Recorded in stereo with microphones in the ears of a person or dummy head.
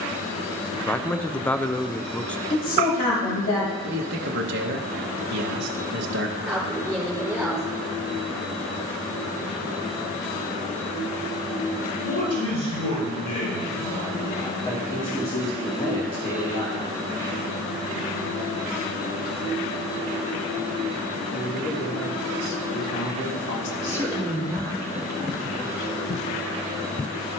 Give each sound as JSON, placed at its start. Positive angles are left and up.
{"t": 0.9, "sound": "a man speaking", "side_deg": 5, "distance_m": 0.5}
{"t": 2.5, "sound": "a woman speaking", "side_deg": 50, "distance_m": 2.0}
{"t": 3.8, "sound": "a man speaking", "side_deg": -65, "distance_m": 0.7}
{"t": 6.5, "sound": "a woman speaking", "side_deg": -5, "distance_m": 3.5}
{"t": 11.9, "sound": "a man speaking", "side_deg": 75, "distance_m": 4.0}
{"t": 14.6, "sound": "a man speaking", "side_deg": 20, "distance_m": 1.8}
{"t": 21.3, "sound": "a man speaking", "side_deg": 75, "distance_m": 1.8}
{"t": 23.8, "sound": "a woman speaking", "side_deg": 10, "distance_m": 1.9}